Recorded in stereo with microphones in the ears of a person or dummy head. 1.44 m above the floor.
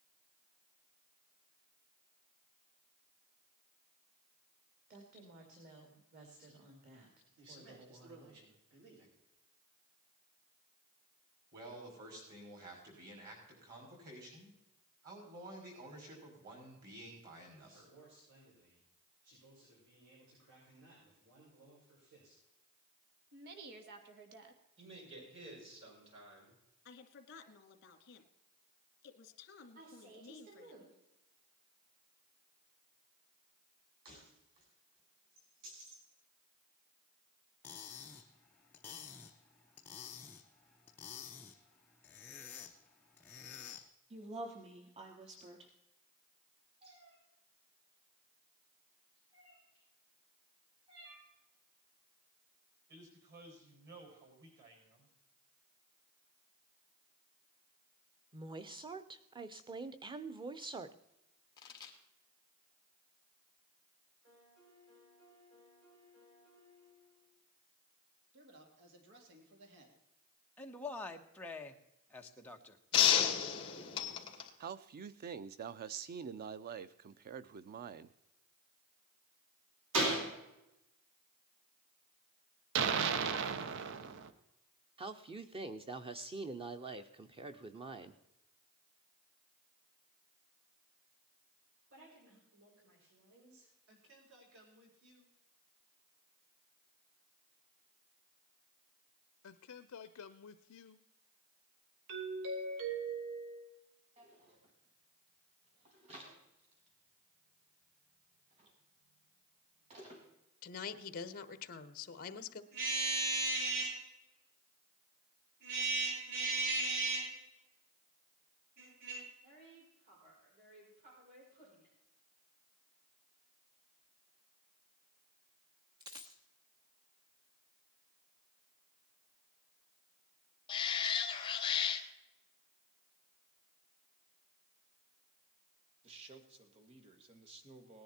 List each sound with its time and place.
4.9 s a woman speaking: 50° right (ahead or behind), 2.5 m
7.4 s a man speaking: 90° right, 7.5 m
11.5 s a man speaking: 50° right (ahead or behind), 6 m
17.6 s a man speaking: 85° right, 6.5 m
23.3 s a woman speaking: 55° right (ahead or behind), 2.5 m
24.8 s a man speaking: 35° right (ahead or behind), 8.5 m
26.9 s a woman speaking: 55° left (ahead or behind), 2.0 m
29.8 s a woman speaking: 50° right (ahead or behind), 4.5 m
34.0 s keys jangling: 40° right (ahead or behind), 4.5 m
37.6 s cutlery clinking: 10° left (ahead or behind), 0.5 m
44.1 s a woman speaking: 30° right (ahead or behind), 4 m
46.8 s a cat meowing: 35° right (ahead or behind), 6 m
52.9 s a man speaking: 55° right (ahead or behind), 6 m
58.3 s a woman speaking: 20° right (ahead or behind), 0.7 m
61.6 s a pop: 20° left (ahead or behind), 2 m
64.2 s a piano: 75° right (ahead or behind), 6 m
68.3 s a man speaking: 60° right (ahead or behind), 3 m
70.6 s a man speaking: 10° left (ahead or behind), 1.2 m
72.9 s a gunshot: 30° left (ahead or behind), 2.5 m
74.6 s a man speaking: 45° right (ahead or behind), 0.6 m
79.9 s a door slam: 70° right (ahead or behind), 3.5 m
82.8 s an explosion: 65° right (ahead or behind), 1.0 m
85.0 s a man speaking: 25° right (ahead or behind), 0.7 m
91.9 s a woman speaking: 85° right, 6 m
93.9 s a man speaking: 75° right (ahead or behind), 5 m
99.4 s a man speaking: 80° left, 0.6 m
102.1 s a doorbell: 65° right (ahead or behind), 3.5 m
104.2 s a drawer: 35° right (ahead or behind), 4 m
110.6 s a woman speaking: 45° left (ahead or behind), 1.1 m
112.7 s a car horn: 50° right (ahead or behind), 10 m
119.4 s a woman speaking: 55° right (ahead or behind), 5.5 m
126.0 s a dropped coin: 20° right (ahead or behind), 1.0 m
130.7 s a shout: 25° left (ahead or behind), 1.1 m
136.0 s a man speaking: 35° right (ahead or behind), 1.9 m